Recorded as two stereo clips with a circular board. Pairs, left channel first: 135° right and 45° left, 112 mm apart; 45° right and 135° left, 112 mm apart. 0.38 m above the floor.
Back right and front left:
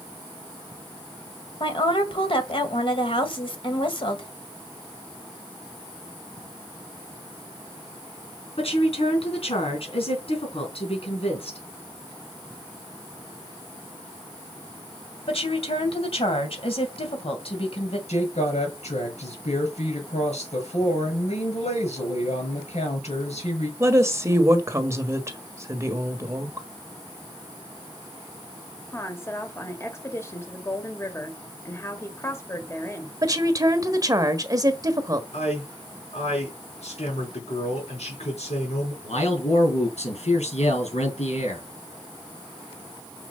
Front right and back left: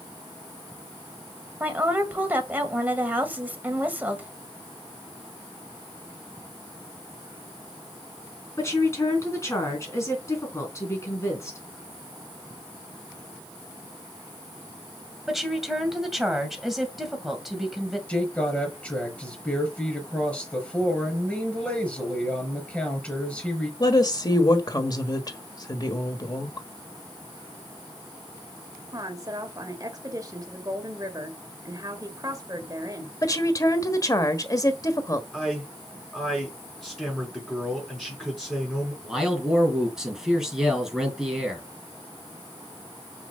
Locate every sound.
1.6 s a woman speaking: 155° right, 2 m
8.6 s a woman speaking: 110° right, 4 m
15.3 s a woman speaking: 135° right, 2.5 m
18.1 s a woman speaking: 125° right, 6 m
23.8 s a woman speaking: 10° right, 1.6 m
28.9 s a woman speaking: 170° left, 1.6 m
33.2 s a woman speaking: straight ahead, 1.2 m
35.3 s a man speaking: 125° right, 5 m
39.0 s a man speaking: 140° right, 4.5 m